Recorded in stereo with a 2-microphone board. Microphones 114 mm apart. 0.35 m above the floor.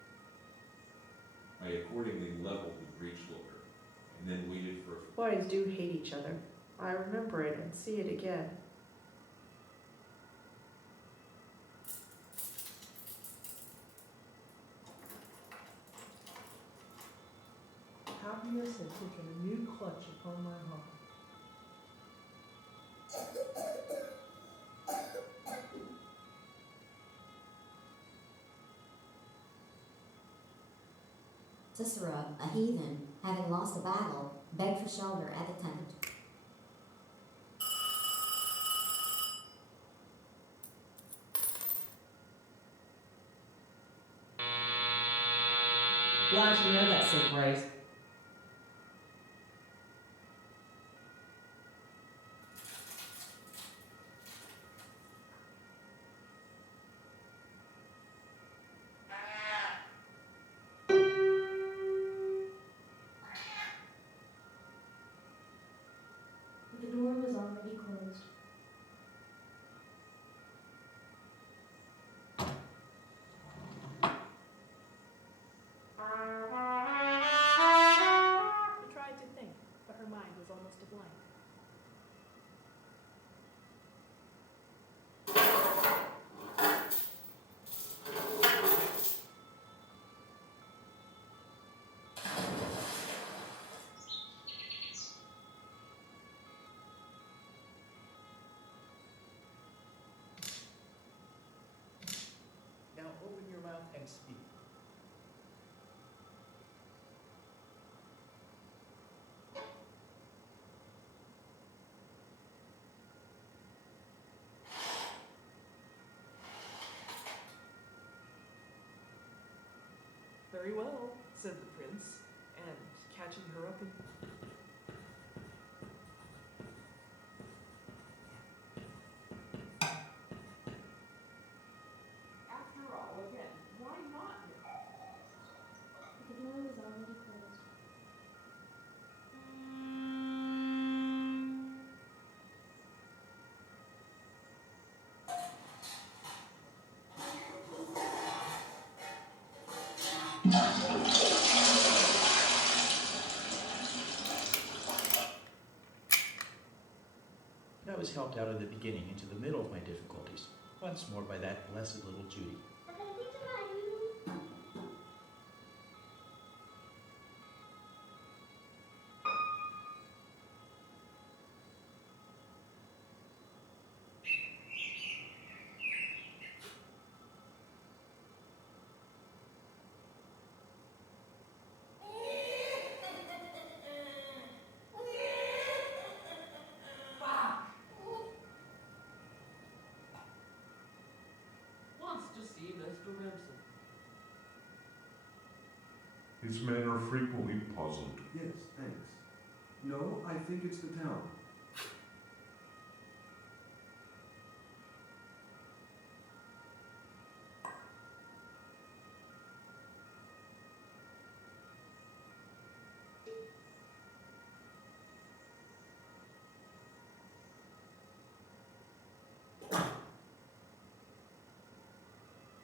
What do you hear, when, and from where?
1.6 s a man speaking: 35° left (ahead or behind), 4.5 m
5.2 s a woman speaking: 15° right (ahead or behind), 1.1 m
11.8 s keys jangling: centre (ahead or behind), 1.8 m
18.2 s a woman speaking: 30° left (ahead or behind), 1.2 m
23.1 s a cough: 30° left (ahead or behind), 2.5 m
25.7 s a whoosh: 65° left (ahead or behind), 4 m
31.8 s a woman speaking: 35° right (ahead or behind), 1.4 m
36.0 s a finger snap: 30° right (ahead or behind), 0.7 m
37.6 s a phone ringing: 45° left (ahead or behind), 3.5 m
40.6 s a dropped coin: 40° left (ahead or behind), 0.6 m
44.4 s a buzzer: 20° right (ahead or behind), 0.5 m
46.3 s a woman speaking: 50° right (ahead or behind), 3.5 m
52.4 s a crack: 25° left (ahead or behind), 4.5 m
59.1 s a cat meowing: 20° left (ahead or behind), 2.5 m
60.9 s a piano: 5° left (ahead or behind), 1.6 m
63.2 s a cat meowing: 35° right (ahead or behind), 4 m
66.7 s a woman speaking: 55° left (ahead or behind), 2.5 m
72.4 s a drawer: 50° left (ahead or behind), 0.5 m
76.0 s a trumpet: 70° left (ahead or behind), 2 m
78.8 s a woman speaking: 15° left (ahead or behind), 1.1 m
85.3 s a rattle: 60° left (ahead or behind), 1.7 m
92.2 s a splash: 55° left (ahead or behind), 1.8 m
94.0 s a bird: 85° left, 2 m
100.4 s dripping: 10° left (ahead or behind), 1.0 m
102.9 s a man speaking: 5° right (ahead or behind), 1.5 m
109.5 s a violin: 30° right (ahead or behind), 1.1 m
114.6 s a rattle: 15° left (ahead or behind), 3.5 m
120.5 s a woman speaking: 15° right (ahead or behind), 0.8 m
124.0 s writing: 85° left, 1.9 m
129.8 s tapping: 65° left (ahead or behind), 1.1 m
132.5 s a woman speaking: 20° right (ahead or behind), 2.5 m
134.6 s a running tap: 45° left (ahead or behind), 3.5 m
136.2 s a woman speaking: 50° left (ahead or behind), 2.5 m
139.3 s a violin: 80° left, 4 m
145.3 s dishes clattering: 35° left (ahead or behind), 2 m
150.4 s a toilet flushing: 60° left (ahead or behind), 1.3 m
154.2 s a camera shutter: 30° left (ahead or behind), 0.6 m
157.8 s a man speaking: 10° right (ahead or behind), 1.0 m
162.9 s singing: 10° left (ahead or behind), 1.5 m
164.3 s tapping: 75° left (ahead or behind), 3 m
169.2 s a piano: 15° right (ahead or behind), 3 m
174.2 s a bird: 10° left (ahead or behind), 3.5 m
176.6 s tape being pulled: 5° left (ahead or behind), 4 m
182.0 s laughter: 25° right (ahead or behind), 1.9 m
187.2 s a shout: 50° left (ahead or behind), 1.6 m
192.0 s a woman speaking: centre (ahead or behind), 4 m
196.4 s a man speaking: 25° right (ahead or behind), 1.6 m
198.3 s a man speaking: 20° left (ahead or behind), 4 m
201.7 s tape being pulled: 10° left (ahead or behind), 1.5 m
207.6 s a clink: 70° left (ahead or behind), 1.2 m
213.3 s a cowbell: 25° left (ahead or behind), 2.5 m
219.6 s a splash: 45° right (ahead or behind), 5 m